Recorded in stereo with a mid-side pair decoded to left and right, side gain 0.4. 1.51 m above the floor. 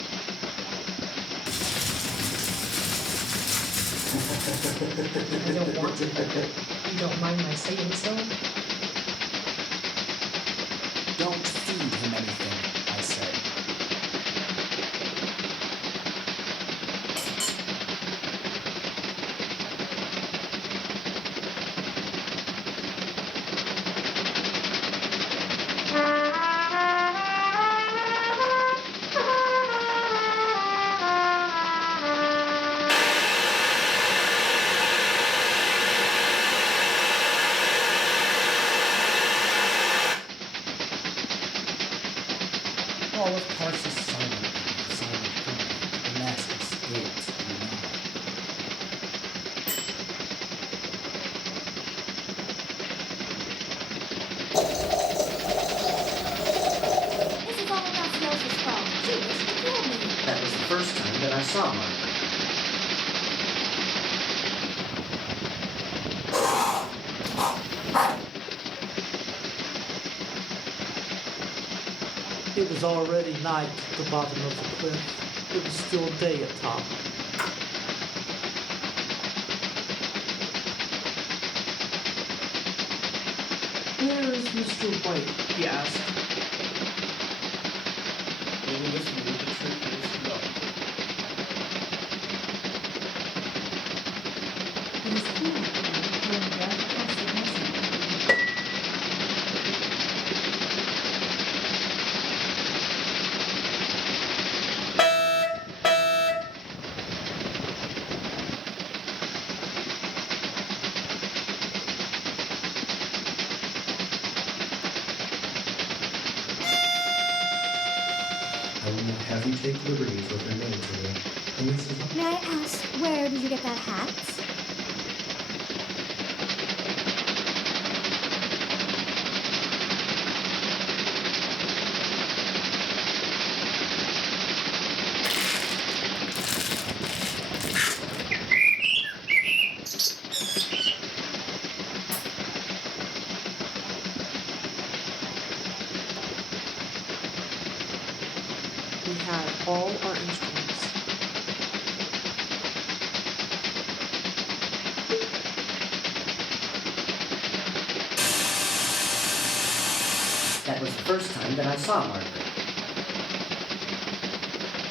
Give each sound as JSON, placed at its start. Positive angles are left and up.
{"t": 1.5, "sound": "crumpling", "azimuth_deg": 55, "distance_m": 1.2}
{"t": 4.0, "sound": "laughter", "azimuth_deg": 65, "distance_m": 2.0}
{"t": 5.4, "sound": "a woman speaking", "azimuth_deg": -60, "distance_m": 0.8}
{"t": 11.2, "sound": "a man speaking", "azimuth_deg": -70, "distance_m": 0.5}
{"t": 17.2, "sound": "a clink", "azimuth_deg": 20, "distance_m": 1.7}
{"t": 25.9, "sound": "a trumpet", "azimuth_deg": 40, "distance_m": 0.7}
{"t": 32.9, "sound": "boiling", "azimuth_deg": 35, "distance_m": 1.0}
{"t": 43.1, "sound": "a man speaking", "azimuth_deg": -30, "distance_m": 0.8}
{"t": 49.7, "sound": "a bell", "azimuth_deg": 20, "distance_m": 1.6}
{"t": 54.5, "sound": "boiling", "azimuth_deg": 45, "distance_m": 2.5}
{"t": 57.5, "sound": "a woman speaking", "azimuth_deg": 20, "distance_m": 1.1}
{"t": 60.3, "sound": "a man speaking", "azimuth_deg": 40, "distance_m": 1.4}
{"t": 66.3, "sound": "writing", "azimuth_deg": 60, "distance_m": 2.0}
{"t": 72.5, "sound": "a man speaking", "azimuth_deg": -60, "distance_m": 0.6}
{"t": 77.4, "sound": "a splash", "azimuth_deg": 65, "distance_m": 1.7}
{"t": 84.0, "sound": "a woman speaking", "azimuth_deg": 30, "distance_m": 2.5}
{"t": 88.7, "sound": "a man speaking", "azimuth_deg": 40, "distance_m": 2.5}
{"t": 95.0, "sound": "a woman speaking", "azimuth_deg": 25, "distance_m": 2.0}
{"t": 98.3, "sound": "a piano", "azimuth_deg": 25, "distance_m": 0.5}
{"t": 105.0, "sound": "a fire alarm", "azimuth_deg": 45, "distance_m": 2.5}
{"t": 116.6, "sound": "a violin", "azimuth_deg": 65, "distance_m": 1.3}
{"t": 118.8, "sound": "a man speaking", "azimuth_deg": 65, "distance_m": 1.7}
{"t": 122.1, "sound": "a woman speaking", "azimuth_deg": 20, "distance_m": 0.6}
{"t": 135.2, "sound": "crushing", "azimuth_deg": 50, "distance_m": 0.5}
{"t": 138.3, "sound": "a bird", "azimuth_deg": -45, "distance_m": 0.5}
{"t": 142.1, "sound": "a pop", "azimuth_deg": 60, "distance_m": 2.5}
{"t": 149.1, "sound": "a woman speaking", "azimuth_deg": -25, "distance_m": 0.6}
{"t": 155.1, "sound": "a cowbell", "azimuth_deg": 60, "distance_m": 0.9}
{"t": 158.2, "sound": "a hiss", "azimuth_deg": 70, "distance_m": 2.5}
{"t": 160.7, "sound": "a man speaking", "azimuth_deg": 35, "distance_m": 1.1}